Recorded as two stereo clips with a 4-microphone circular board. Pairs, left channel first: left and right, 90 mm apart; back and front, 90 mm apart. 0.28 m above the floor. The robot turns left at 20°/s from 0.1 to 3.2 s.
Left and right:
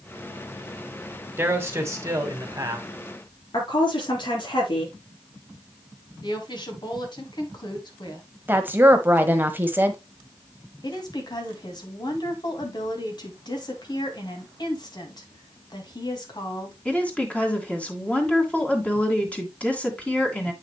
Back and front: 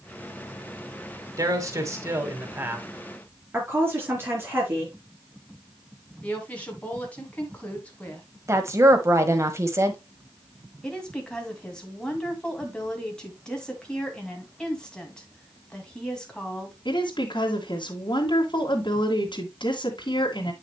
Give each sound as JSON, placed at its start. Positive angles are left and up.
{"t": 1.4, "sound": "a man speaking", "azimuth_deg": -30, "distance_m": 2.0}
{"t": 3.5, "sound": "a woman speaking", "azimuth_deg": 65, "distance_m": 4.5}
{"t": 6.2, "sound": "a woman speaking", "azimuth_deg": 110, "distance_m": 2.5}
{"t": 8.5, "sound": "a woman speaking", "azimuth_deg": -35, "distance_m": 1.2}
{"t": 10.8, "sound": "a woman speaking", "azimuth_deg": 100, "distance_m": 2.0}
{"t": 16.9, "sound": "a woman speaking", "azimuth_deg": 165, "distance_m": 2.0}